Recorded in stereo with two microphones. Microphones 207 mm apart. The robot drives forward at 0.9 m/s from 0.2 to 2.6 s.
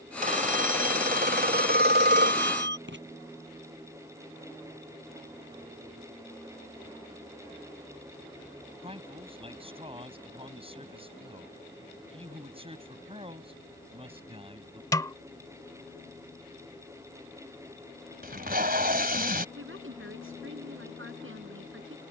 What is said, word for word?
Particles like straws upon the surface flow. He who would search for pearls must dive for...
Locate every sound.
0.2 s a phone ringing: 40° right (ahead or behind); by 2.8 s 65° right (ahead or behind)
2.9 s writing: 65° right (ahead or behind)
8.8 s a man speaking: 25° right (ahead or behind)
14.9 s a snare drum: 15° left (ahead or behind)
18.2 s tape being pulled: 45° right (ahead or behind)
19.6 s a woman speaking: 80° right